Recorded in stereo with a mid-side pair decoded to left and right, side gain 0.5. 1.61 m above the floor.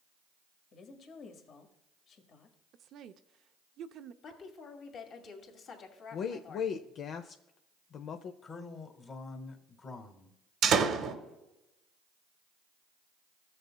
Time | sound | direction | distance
0.7 | a woman speaking | 60° left | 1.7 m
2.7 | a woman speaking | 65° right | 0.5 m
4.2 | a woman speaking | 60° left | 2.5 m
6.1 | a woman speaking | 65° left | 0.6 m
8.4 | a man speaking | 40° left | 1.7 m
10.6 | a door slam | 55° right | 1.1 m